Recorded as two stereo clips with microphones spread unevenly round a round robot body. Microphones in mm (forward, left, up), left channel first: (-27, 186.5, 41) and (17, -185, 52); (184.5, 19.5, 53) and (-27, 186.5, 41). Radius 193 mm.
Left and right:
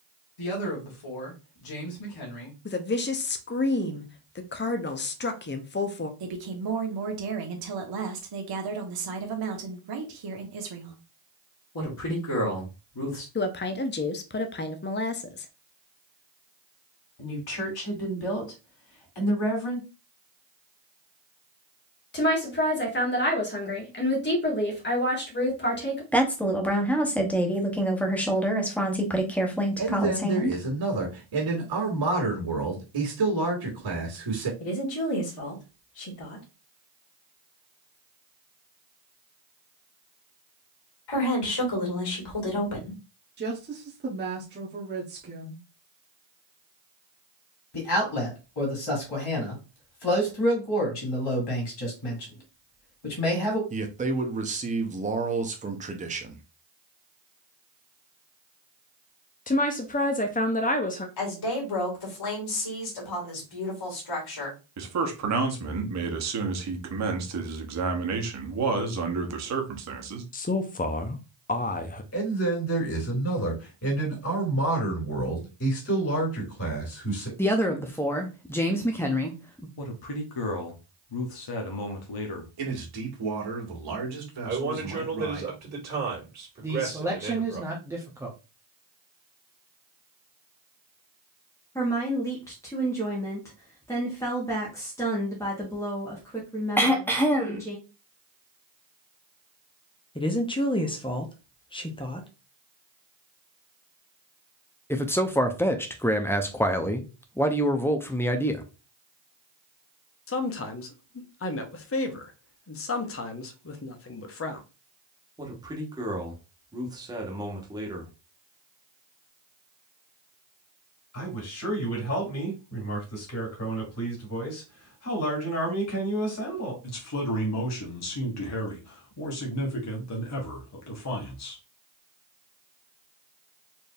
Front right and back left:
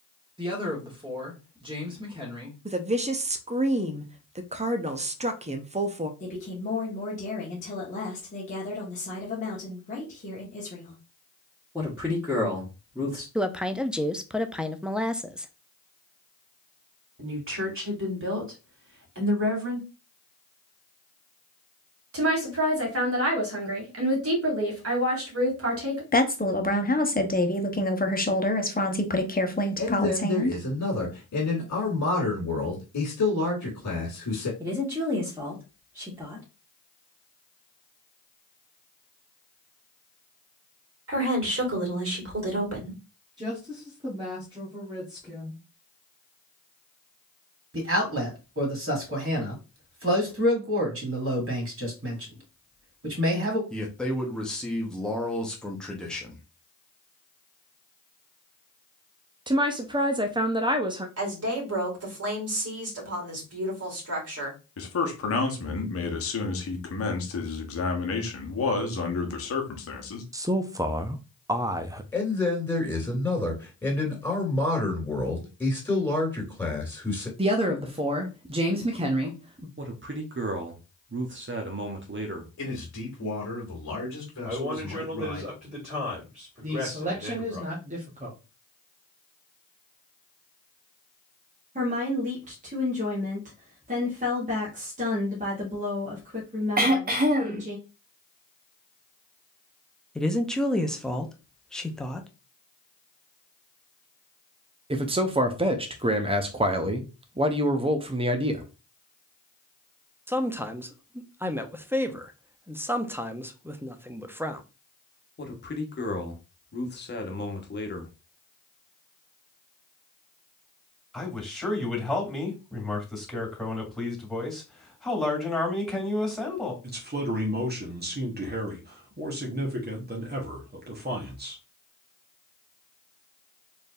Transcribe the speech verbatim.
The other of the four, James McHenry. With a vicious scream, the cardinal struck him full force. They became more and more daring until at last they gathered on the side of a mountain right here in Israel. What a pretty girl, Ruth's. To a pint of juice, put a pint of molasses. A new church had been built, and the Reverend... To my surprise, I found that I was hungry, and with deep relief, I watched Ruth partake. That's the little brown house, said Davy, looking over her shoulder as Phronsie put it carefully into Colin's hand. And then there is another, and in our modern world, a still larger class who said... It isn't Julia's fault, she thought. Her hand shook a little as she pulled it open. Justice is the master of a redskin. The outlet, or the Susquehanna, flows through a gorge in the low banks just mentioned, which may have a... Yet they would receive laurels from tradition. To my surprise, I found that I was hungry. As day broke, the flames seized upon this beautiful structure. His first pronouncement, made as soon as he commenced his examination, was, under the circumstances... So far, I... And then there is another, and in our modern world, a still larger class who said... The other of the four, James McHenry... What a pretty girl, Ruth said a moment later. In his deep water, the largest vessel... I want a journal that is up to the times. The selection is not difficult. Her mind leaped to enjoyment, then fell back stunned by the blow of quick remembrance. It isn't Julia's fault, she thought. If it's so far-fetched, Graham asked quietly, why do you revolt from the idea? Sometimes I met with favor, and sometimes with nothing but frown. What a pretty girl, Ruth said a moment later. I was sure you would help me, remarked the Scarecrow in a pleased voice. How large an army can you assemble? Its fluttering motions seemed to Harry more significant than ever of defiance.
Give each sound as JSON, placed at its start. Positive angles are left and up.
{"t": 0.4, "sound": "a man speaking", "azimuth_deg": 70, "distance_m": 1.7}
{"t": 2.6, "sound": "a woman speaking", "azimuth_deg": 110, "distance_m": 0.7}
{"t": 6.2, "sound": "a woman speaking", "azimuth_deg": -105, "distance_m": 1.4}
{"t": 11.8, "sound": "a man speaking", "azimuth_deg": 60, "distance_m": 1.6}
{"t": 13.3, "sound": "a woman speaking", "azimuth_deg": 60, "distance_m": 0.6}
{"t": 17.2, "sound": "a woman speaking", "azimuth_deg": 110, "distance_m": 2.5}
{"t": 22.1, "sound": "a woman speaking", "azimuth_deg": 150, "distance_m": 1.8}
{"t": 26.1, "sound": "a woman speaking", "azimuth_deg": 15, "distance_m": 1.0}
{"t": 29.8, "sound": "a man speaking", "azimuth_deg": -65, "distance_m": 2.0}
{"t": 34.6, "sound": "a woman speaking", "azimuth_deg": 60, "distance_m": 1.7}
{"t": 41.1, "sound": "a woman speaking", "azimuth_deg": 110, "distance_m": 2.5}
{"t": 43.4, "sound": "a woman speaking", "azimuth_deg": -145, "distance_m": 1.1}
{"t": 47.7, "sound": "a man speaking", "azimuth_deg": 110, "distance_m": 3.0}
{"t": 53.7, "sound": "a man speaking", "azimuth_deg": -125, "distance_m": 0.8}
{"t": 59.5, "sound": "a woman speaking", "azimuth_deg": 105, "distance_m": 0.6}
{"t": 61.2, "sound": "a woman speaking", "azimuth_deg": 115, "distance_m": 2.5}
{"t": 64.8, "sound": "a man speaking", "azimuth_deg": -50, "distance_m": 1.1}
{"t": 70.3, "sound": "a man speaking", "azimuth_deg": 90, "distance_m": 0.5}
{"t": 72.1, "sound": "a man speaking", "azimuth_deg": 45, "distance_m": 2.5}
{"t": 77.4, "sound": "a man speaking", "azimuth_deg": 170, "distance_m": 0.6}
{"t": 79.8, "sound": "a man speaking", "azimuth_deg": 100, "distance_m": 0.9}
{"t": 82.6, "sound": "a man speaking", "azimuth_deg": -80, "distance_m": 2.0}
{"t": 84.5, "sound": "a man speaking", "azimuth_deg": -150, "distance_m": 2.0}
{"t": 86.6, "sound": "a man speaking", "azimuth_deg": -165, "distance_m": 0.8}
{"t": 91.8, "sound": "a woman speaking", "azimuth_deg": 170, "distance_m": 1.3}
{"t": 96.8, "sound": "throat clearing", "azimuth_deg": 175, "distance_m": 1.0}
{"t": 100.2, "sound": "a woman speaking", "azimuth_deg": 50, "distance_m": 0.8}
{"t": 104.9, "sound": "a man speaking", "azimuth_deg": 170, "distance_m": 0.5}
{"t": 110.3, "sound": "a man speaking", "azimuth_deg": 65, "distance_m": 0.8}
{"t": 115.4, "sound": "a man speaking", "azimuth_deg": -5, "distance_m": 1.2}
{"t": 121.1, "sound": "a man speaking", "azimuth_deg": 50, "distance_m": 2.5}
{"t": 126.8, "sound": "a man speaking", "azimuth_deg": 110, "distance_m": 1.2}